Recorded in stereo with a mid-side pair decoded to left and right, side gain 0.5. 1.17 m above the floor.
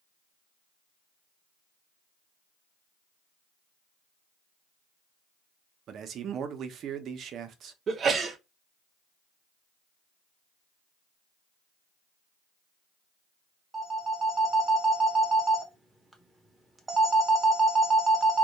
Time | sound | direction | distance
5.9 | a man speaking | 60° right | 0.5 m
7.9 | a sneeze | 40° right | 0.7 m
13.7 | a phone ringing | 20° right | 0.7 m